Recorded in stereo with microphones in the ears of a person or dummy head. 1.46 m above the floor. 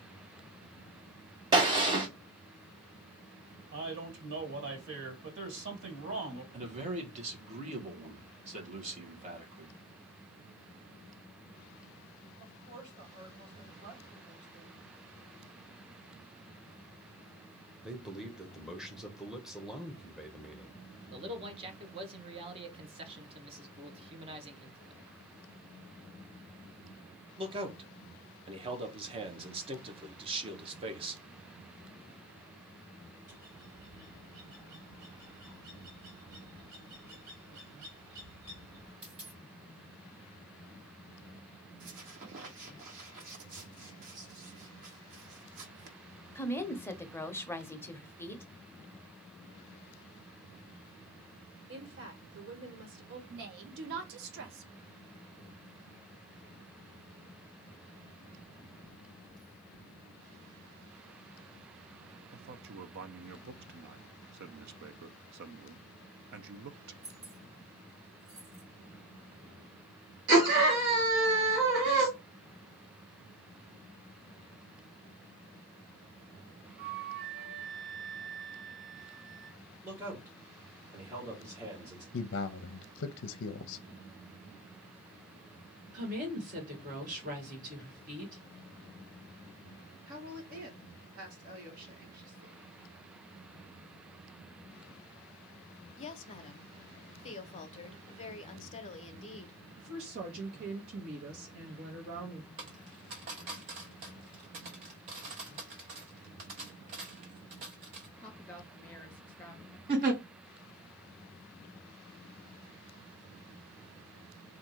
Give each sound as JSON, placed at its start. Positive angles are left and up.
{"t": 1.5, "sound": "a gunshot", "side_deg": -25, "distance_m": 1.1}
{"t": 3.7, "sound": "a man speaking", "side_deg": -65, "distance_m": 1.7}
{"t": 6.5, "sound": "a man speaking", "side_deg": -40, "distance_m": 1.3}
{"t": 12.4, "sound": "a woman speaking", "side_deg": -35, "distance_m": 2.5}
{"t": 17.8, "sound": "a man speaking", "side_deg": -5, "distance_m": 1.1}
{"t": 21.1, "sound": "a man speaking", "side_deg": -35, "distance_m": 1.1}
{"t": 27.4, "sound": "a man speaking", "side_deg": -35, "distance_m": 1.0}
{"t": 33.3, "sound": "a bird", "side_deg": -20, "distance_m": 1.4}
{"t": 39.0, "sound": "a dropped coin", "side_deg": -40, "distance_m": 3.0}
{"t": 41.8, "sound": "a squeak", "side_deg": -45, "distance_m": 1.0}
{"t": 46.4, "sound": "a woman speaking", "side_deg": 10, "distance_m": 0.7}
{"t": 51.7, "sound": "a woman speaking", "side_deg": -65, "distance_m": 1.5}
{"t": 53.3, "sound": "a woman speaking", "side_deg": -60, "distance_m": 1.0}
{"t": 57.9, "sound": "footsteps", "side_deg": -5, "distance_m": 2.0}
{"t": 62.3, "sound": "a man speaking", "side_deg": -60, "distance_m": 0.6}
{"t": 67.0, "sound": "keys jangling", "side_deg": -35, "distance_m": 2.5}
{"t": 70.3, "sound": "a scream", "side_deg": -65, "distance_m": 1.9}
{"t": 76.8, "sound": "a flute", "side_deg": -55, "distance_m": 0.8}
{"t": 79.8, "sound": "a man speaking", "side_deg": -20, "distance_m": 2.0}
{"t": 82.1, "sound": "a man speaking", "side_deg": 55, "distance_m": 0.5}
{"t": 85.9, "sound": "a woman speaking", "side_deg": -50, "distance_m": 2.0}
{"t": 90.1, "sound": "a woman speaking", "side_deg": -55, "distance_m": 1.7}
{"t": 96.0, "sound": "a woman speaking", "side_deg": 35, "distance_m": 0.7}
{"t": 99.8, "sound": "a woman speaking", "side_deg": -70, "distance_m": 1.2}
{"t": 102.6, "sound": "a dropped coin", "side_deg": -35, "distance_m": 0.8}
{"t": 108.2, "sound": "a woman speaking", "side_deg": 5, "distance_m": 2.0}
{"t": 109.9, "sound": "a giggle", "side_deg": -55, "distance_m": 1.2}